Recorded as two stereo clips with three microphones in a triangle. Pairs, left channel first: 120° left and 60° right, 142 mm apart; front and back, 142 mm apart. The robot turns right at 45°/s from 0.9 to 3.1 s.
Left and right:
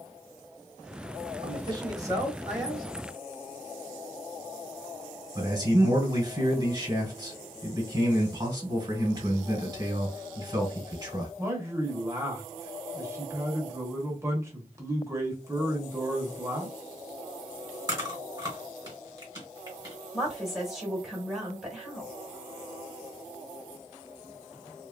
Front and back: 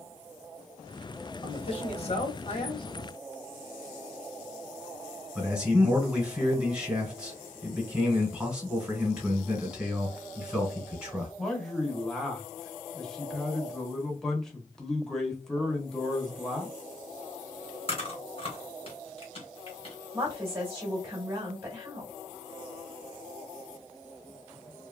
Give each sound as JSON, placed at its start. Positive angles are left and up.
{"t": 1.4, "sound": "a man speaking", "azimuth_deg": -30, "distance_m": 1.1}
{"t": 5.3, "sound": "a man speaking", "azimuth_deg": -100, "distance_m": 1.6}
{"t": 11.4, "sound": "a man speaking", "azimuth_deg": -80, "distance_m": 0.9}
{"t": 17.9, "sound": "chewing", "azimuth_deg": -15, "distance_m": 1.8}
{"t": 20.1, "sound": "a woman speaking", "azimuth_deg": -145, "distance_m": 1.3}